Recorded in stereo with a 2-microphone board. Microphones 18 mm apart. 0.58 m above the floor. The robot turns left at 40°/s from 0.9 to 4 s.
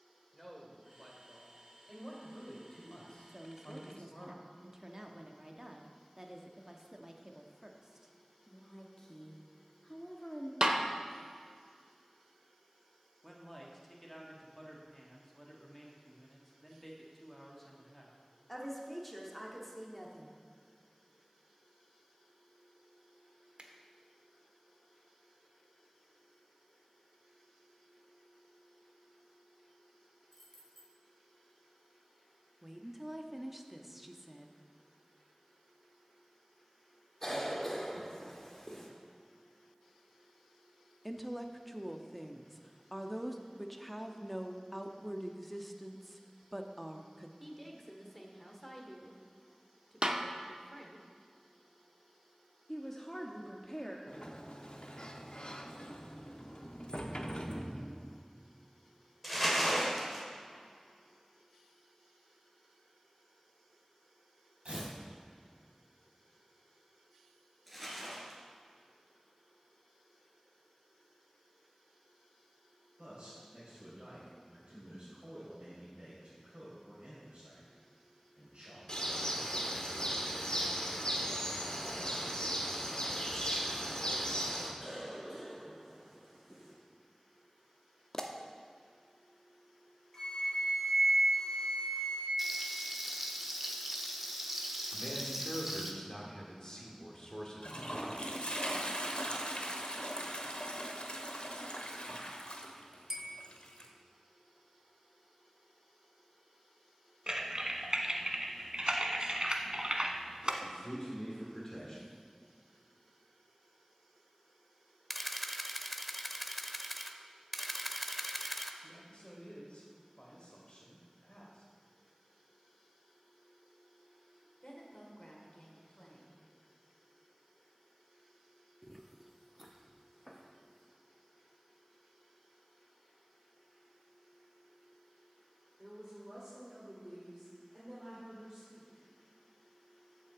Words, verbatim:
No, replied the dog. And what good to us? So I'm going to this out and turn out whenever I die. That is, if I slip my cable first. Why, Key? However... When light, take it out into buttered pans, let it remain a few minutes, then bake it two hours and a half. Of his features, I could see nothing. Wait until I finish this, she said. Intellectual things are those which have no outward existence, but are... Con- he digs in the same house I do. To be a friend. He was hardly prepared. Thus, next to a dike, a continuous coil may be made to coat or end the site and chop. Man's character does not have its seat or sources. Foods you need for protection. The episode is, by assumption, past. Then the phonograph began to play. There was a rustling of the leaves, and then I heard her speak.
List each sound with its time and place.
0.3 s a man speaking: 10° left (ahead or behind), 1.7 m; by 1.6 s 35° left (ahead or behind), 1.7 m
1.9 s a man speaking: 165° left, 3 m; by 4.3 s 80° left, 3 m
3.3 s a woman speaking: 20° right (ahead or behind), 0.8 m; by 8.1 s 25° right (ahead or behind), 0.8 m
8.5 s a woman speaking: 30° left (ahead or behind), 0.8 m
10.6 s a snare drum: 40° right (ahead or behind), 0.7 m
13.2 s a man speaking: 10° left (ahead or behind), 1.2 m
18.5 s a woman speaking: 5° left (ahead or behind), 1.4 m
23.6 s a finger snap: 60° right (ahead or behind), 1.0 m
30.3 s keys jangling: 15° left (ahead or behind), 1.8 m
32.6 s a woman speaking: 10° right (ahead or behind), 0.7 m
37.2 s a cough: 20° left (ahead or behind), 1.7 m
41.0 s a woman speaking: 5° left (ahead or behind), 0.6 m
47.4 s a woman speaking: 5° left (ahead or behind), 1.3 m
50.0 s a snare drum: 55° right (ahead or behind), 0.6 m
52.7 s a woman speaking: 20° left (ahead or behind), 0.8 m
54.1 s a sliding door: 50° left (ahead or behind), 0.7 m
59.2 s crumpling: centre (ahead or behind), 1.6 m
64.7 s tearing paper: 65° right (ahead or behind), 3.5 m
67.7 s crumpling: centre (ahead or behind), 1.9 m
73.0 s a man speaking: 60° right (ahead or behind), 3.5 m
78.9 s a bird: 45° left (ahead or behind), 1.4 m
84.8 s a cough: 25° right (ahead or behind), 4 m
88.1 s a pop: 25° left (ahead or behind), 0.7 m
90.1 s a flute: 30° left (ahead or behind), 1.4 m
92.4 s frying: 15° right (ahead or behind), 1.1 m
94.9 s a man speaking: 35° left (ahead or behind), 1.7 m
97.6 s a toilet flushing: 70° left (ahead or behind), 1.0 m
103.1 s a bell: 30° right (ahead or behind), 1.1 m
107.3 s typing on a keyboard: 50° right (ahead or behind), 0.9 m
110.6 s a man speaking: 30° left (ahead or behind), 2 m
115.1 s a camera shutter: 5° left (ahead or behind), 0.6 m
118.8 s a man speaking: 65° left (ahead or behind), 2.5 m
124.6 s a woman speaking: 65° left (ahead or behind), 1.8 m
128.8 s footsteps: 10° left (ahead or behind), 0.5 m; by 130.8 s 15° right (ahead or behind), 3 m
135.8 s a woman speaking: 25° right (ahead or behind), 2 m